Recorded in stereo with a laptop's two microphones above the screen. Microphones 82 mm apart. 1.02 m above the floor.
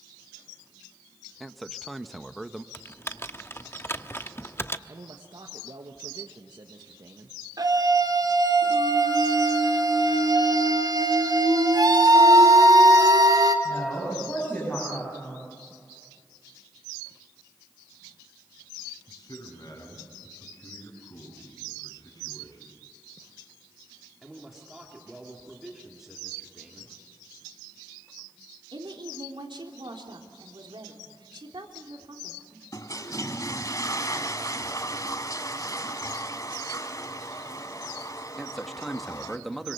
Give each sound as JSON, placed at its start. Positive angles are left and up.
{"t": 1.4, "sound": "a man speaking", "side_deg": 0, "distance_m": 1.1}
{"t": 2.7, "sound": "typing on a keyboard", "side_deg": 30, "distance_m": 0.9}
{"t": 4.9, "sound": "a man speaking", "side_deg": -60, "distance_m": 1.4}
{"t": 7.6, "sound": "a scream", "side_deg": -50, "distance_m": 3.5}
{"t": 13.7, "sound": "a woman speaking", "side_deg": 20, "distance_m": 8.0}
{"t": 19.1, "sound": "a man speaking", "side_deg": 50, "distance_m": 9.0}
{"t": 24.2, "sound": "a man speaking", "side_deg": -5, "distance_m": 3.0}
{"t": 28.7, "sound": "a woman speaking", "side_deg": -75, "distance_m": 3.5}
{"t": 32.7, "sound": "a toilet flushing", "side_deg": 45, "distance_m": 1.2}
{"t": 38.4, "sound": "a man speaking", "side_deg": 0, "distance_m": 1.1}